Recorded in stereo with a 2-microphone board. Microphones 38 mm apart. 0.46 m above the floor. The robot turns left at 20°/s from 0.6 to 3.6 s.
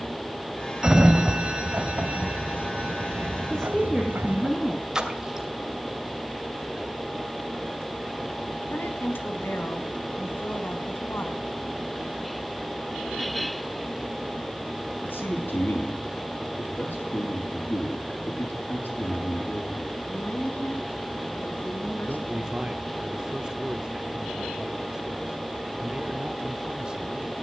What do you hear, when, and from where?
0.8 s a sliding door: 20° right (ahead or behind), 1.7 m; by 4.5 s 65° right (ahead or behind), 1.7 m
3.5 s a woman speaking: 15° left (ahead or behind), 4.5 m; by 4.8 s 10° left (ahead or behind), 4.5 m
5.0 s a splash: 20° right (ahead or behind), 2.5 m
8.7 s a woman speaking: 70° left (ahead or behind), 4.5 m
15.0 s a man speaking: 60° left (ahead or behind), 9.5 m
20.1 s a woman speaking: 50° left (ahead or behind), 6 m
22.1 s a man speaking: 20° right (ahead or behind), 1.0 m